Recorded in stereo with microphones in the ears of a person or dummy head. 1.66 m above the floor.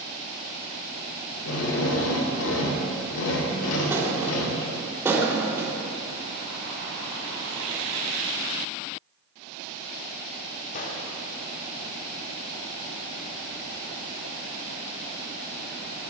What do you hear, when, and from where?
1.4 s a drill: 65° left (ahead or behind), 1.4 m
3.9 s a thud: 15° right (ahead or behind), 2 m
10.7 s a gunshot: 40° left (ahead or behind), 1.1 m